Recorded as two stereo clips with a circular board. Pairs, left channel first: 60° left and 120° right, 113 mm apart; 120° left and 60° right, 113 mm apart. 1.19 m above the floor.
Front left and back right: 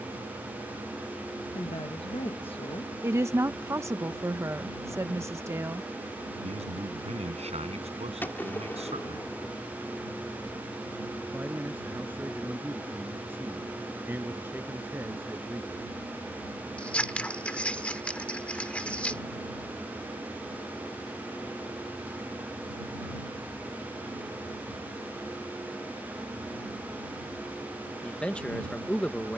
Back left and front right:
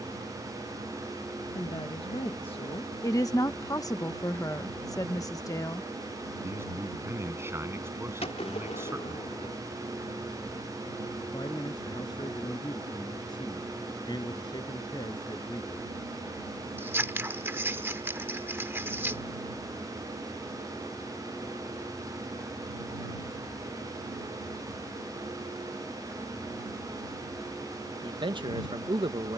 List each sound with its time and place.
1.6 s a woman speaking: 90° left
3.0 s a woman speaking: 175° left
6.4 s a man speaking: 125° right
8.2 s a gunshot: 130° left
11.2 s a man speaking: 170° left
16.8 s scissors: 10° right
28.0 s a man speaking: 20° right